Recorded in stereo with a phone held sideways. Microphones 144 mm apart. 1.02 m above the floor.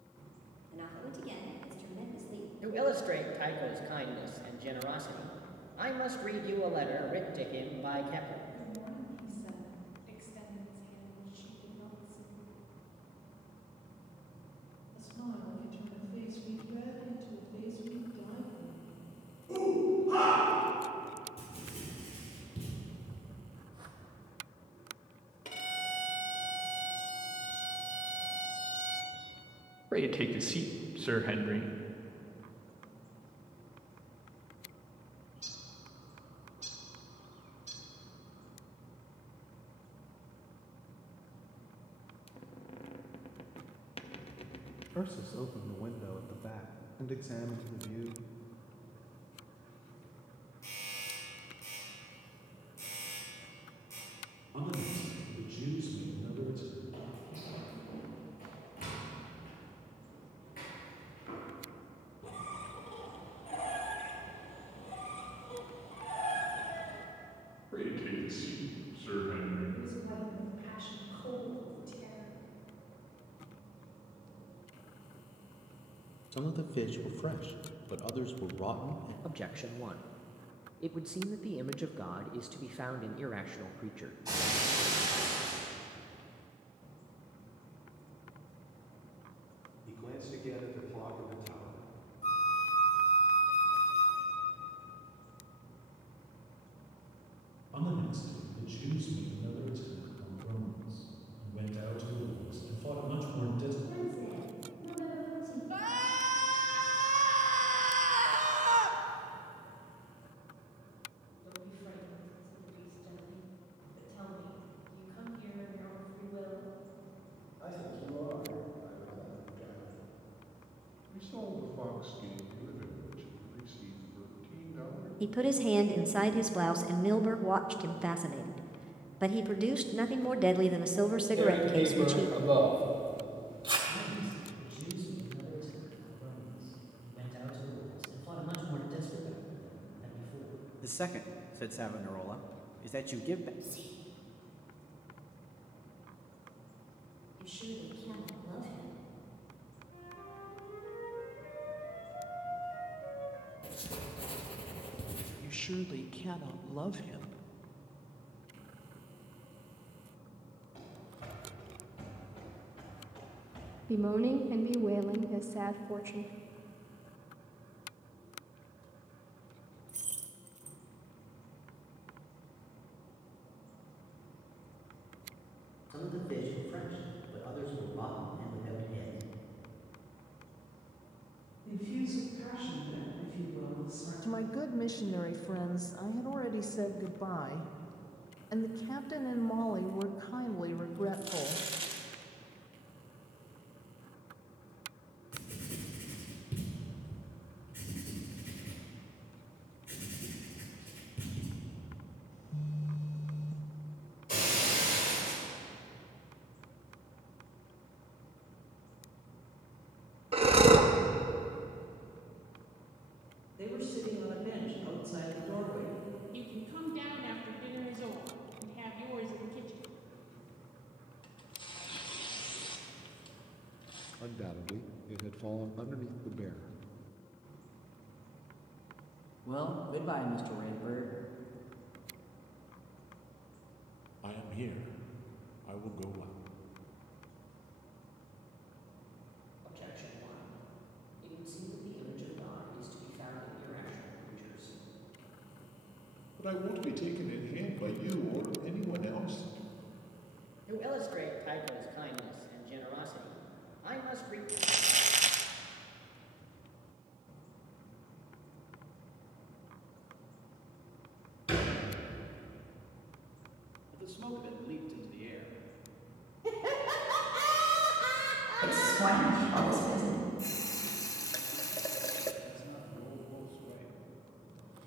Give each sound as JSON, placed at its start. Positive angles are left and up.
{"t": 0.7, "sound": "a woman speaking", "side_deg": -60, "distance_m": 2.5}
{"t": 2.6, "sound": "a man speaking", "side_deg": -80, "distance_m": 1.3}
{"t": 8.5, "sound": "a woman speaking", "side_deg": 75, "distance_m": 3.0}
{"t": 14.9, "sound": "a woman speaking", "side_deg": 55, "distance_m": 4.0}
{"t": 19.5, "sound": "a shout", "side_deg": 25, "distance_m": 4.0}
{"t": 21.4, "sound": "writing", "side_deg": 45, "distance_m": 4.0}
{"t": 23.7, "sound": "a whoosh", "side_deg": -30, "distance_m": 1.5}
{"t": 25.4, "sound": "a violin", "side_deg": 60, "distance_m": 1.1}
{"t": 29.9, "sound": "a man speaking", "side_deg": -5, "distance_m": 1.1}
{"t": 35.4, "sound": "a bird", "side_deg": -55, "distance_m": 1.5}
{"t": 42.3, "sound": "a squeak", "side_deg": 40, "distance_m": 0.5}
{"t": 45.0, "sound": "a man speaking", "side_deg": 10, "distance_m": 0.7}
{"t": 50.6, "sound": "a doorbell", "side_deg": 20, "distance_m": 5.5}
{"t": 54.5, "sound": "a man speaking", "side_deg": -70, "distance_m": 2.5}
{"t": 56.9, "sound": "footsteps", "side_deg": 55, "distance_m": 4.5}
{"t": 62.2, "sound": "a squeak", "side_deg": 50, "distance_m": 1.5}
{"t": 67.7, "sound": "a man speaking", "side_deg": 35, "distance_m": 6.0}
{"t": 69.7, "sound": "a woman speaking", "side_deg": 80, "distance_m": 5.5}
{"t": 76.3, "sound": "a man speaking", "side_deg": 45, "distance_m": 0.8}
{"t": 79.2, "sound": "a man speaking", "side_deg": -5, "distance_m": 0.5}
{"t": 84.2, "sound": "breaking glass", "side_deg": -25, "distance_m": 3.5}
{"t": 89.9, "sound": "a man speaking", "side_deg": 10, "distance_m": 3.5}
{"t": 92.2, "sound": "a flute", "side_deg": 55, "distance_m": 1.4}
{"t": 97.7, "sound": "a man speaking", "side_deg": -55, "distance_m": 3.5}
{"t": 103.8, "sound": "a woman speaking", "side_deg": 65, "distance_m": 5.0}
{"t": 105.7, "sound": "a shout", "side_deg": -60, "distance_m": 1.1}
{"t": 111.4, "sound": "a woman speaking", "side_deg": 30, "distance_m": 5.5}
{"t": 117.6, "sound": "a man speaking", "side_deg": 25, "distance_m": 4.0}
{"t": 121.1, "sound": "a man speaking", "side_deg": -10, "distance_m": 2.5}
{"t": 125.2, "sound": "a woman speaking", "side_deg": -5, "distance_m": 0.8}
{"t": 131.4, "sound": "tearing paper", "side_deg": -35, "distance_m": 1.9}
{"t": 133.9, "sound": "a man speaking", "side_deg": -10, "distance_m": 6.0}
{"t": 140.8, "sound": "a man speaking", "side_deg": 15, "distance_m": 0.8}
{"t": 143.6, "sound": "whispering", "side_deg": -10, "distance_m": 2.5}
{"t": 147.4, "sound": "a woman speaking", "side_deg": -5, "distance_m": 5.0}
{"t": 149.9, "sound": "a flute", "side_deg": 75, "distance_m": 3.0}
{"t": 153.6, "sound": "writing", "side_deg": 40, "distance_m": 1.3}
{"t": 155.4, "sound": "a woman speaking", "side_deg": 5, "distance_m": 0.7}
{"t": 160.8, "sound": "running footsteps", "side_deg": 55, "distance_m": 4.5}
{"t": 163.9, "sound": "a woman speaking", "side_deg": -15, "distance_m": 0.8}
{"t": 169.9, "sound": "keys jangling", "side_deg": -55, "distance_m": 0.5}
{"t": 175.9, "sound": "a man speaking", "side_deg": 15, "distance_m": 3.0}
{"t": 181.7, "sound": "a woman speaking", "side_deg": 40, "distance_m": 5.5}
{"t": 184.2, "sound": "a woman speaking", "side_deg": 25, "distance_m": 0.8}
{"t": 191.1, "sound": "crumpling", "side_deg": -35, "distance_m": 1.0}
{"t": 195.3, "sound": "writing", "side_deg": -15, "distance_m": 2.5}
{"t": 202.3, "sound": "a phone buzzing", "side_deg": 55, "distance_m": 0.8}
{"t": 204.3, "sound": "breaking glass", "side_deg": 75, "distance_m": 1.9}
{"t": 210.3, "sound": "breathing", "side_deg": -40, "distance_m": 0.8}
{"t": 213.6, "sound": "a woman speaking", "side_deg": -15, "distance_m": 4.5}
{"t": 216.3, "sound": "a woman speaking", "side_deg": -60, "distance_m": 1.4}
{"t": 221.2, "sound": "tearing paper", "side_deg": 35, "distance_m": 0.9}
{"t": 224.2, "sound": "a man speaking", "side_deg": 5, "distance_m": 0.7}
{"t": 229.4, "sound": "a man speaking", "side_deg": 35, "distance_m": 1.3}
{"t": 234.2, "sound": "a man speaking", "side_deg": 55, "distance_m": 1.0}
{"t": 239.6, "sound": "a man speaking", "side_deg": -40, "distance_m": 4.5}
{"t": 246.4, "sound": "a man speaking", "side_deg": 60, "distance_m": 1.6}
{"t": 250.7, "sound": "a man speaking", "side_deg": -70, "distance_m": 1.4}
{"t": 254.5, "sound": "crumpling", "side_deg": -55, "distance_m": 0.5}
{"t": 261.5, "sound": "a thud", "side_deg": 40, "distance_m": 3.5}
{"t": 263.9, "sound": "a man speaking", "side_deg": -75, "distance_m": 2.0}
{"t": 266.4, "sound": "laughter", "side_deg": -25, "distance_m": 1.5}
{"t": 268.6, "sound": "a woman speaking", "side_deg": -25, "distance_m": 4.5}
{"t": 270.4, "sound": "a running tap", "side_deg": 25, "distance_m": 0.6}
{"t": 272.4, "sound": "a man speaking", "side_deg": 65, "distance_m": 2.0}